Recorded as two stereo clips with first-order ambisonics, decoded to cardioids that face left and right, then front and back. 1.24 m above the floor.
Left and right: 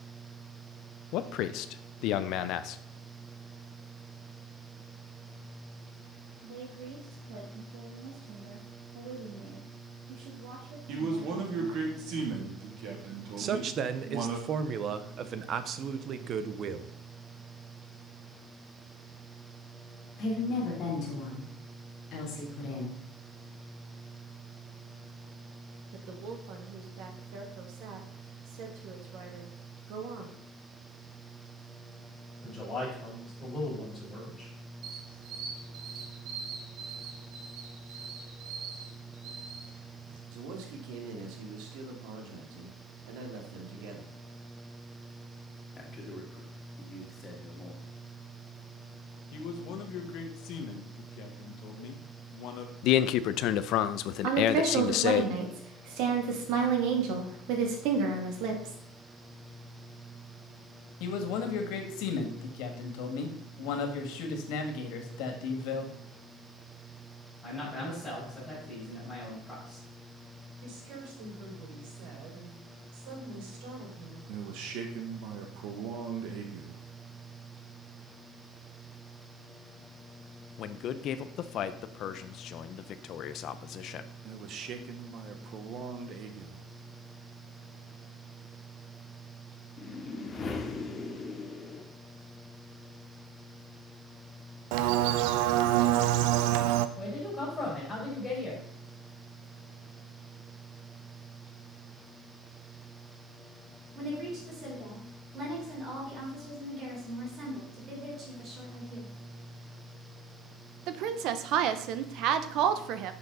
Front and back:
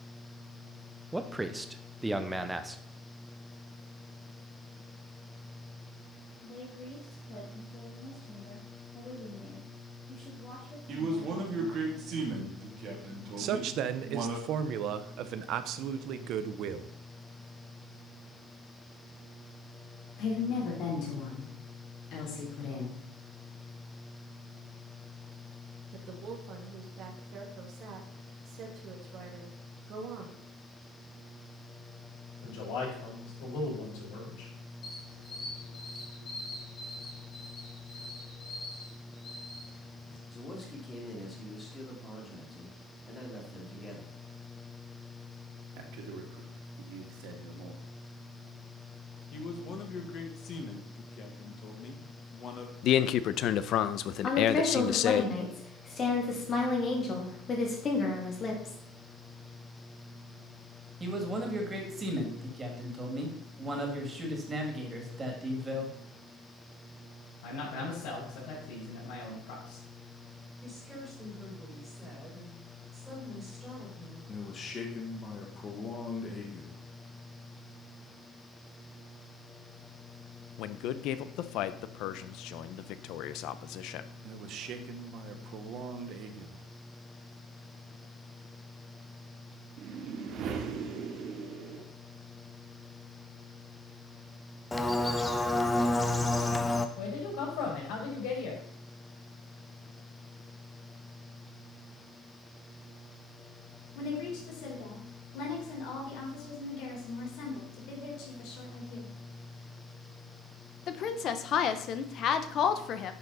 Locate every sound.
1.1 s a man speaking: 100° left, 0.7 m
6.4 s a woman speaking: 65° right, 3 m
10.9 s a man speaking: 125° right, 3 m
13.4 s a man speaking: 145° right, 0.8 m
20.2 s a woman speaking: 30° left, 4 m
25.9 s a woman speaking: 130° right, 2 m
32.4 s a man speaking: straight ahead, 6.5 m
34.8 s a squeak: 65° right, 2.5 m
40.3 s a man speaking: 75° right, 2.5 m
45.8 s a man speaking: 165° left, 2.5 m
49.3 s a man speaking: 55° left, 1.7 m
52.8 s a man speaking: 50° left, 0.6 m
54.2 s a woman speaking: 65° right, 2.5 m
61.0 s a man speaking: 110° left, 2 m
67.4 s a man speaking: straight ahead, 5.5 m
70.6 s a woman speaking: 95° right, 5 m
74.3 s a man speaking: 70° right, 1.4 m
80.6 s a man speaking: 40° left, 0.7 m
84.2 s a man speaking: 140° right, 1.1 m
89.8 s a whoosh: 150° left, 1.1 m
94.7 s a bird: 85° right, 0.6 m
97.0 s a man speaking: 10° left, 6 m
104.0 s a woman speaking: 30° right, 4.5 m
110.9 s a woman speaking: 55° right, 0.8 m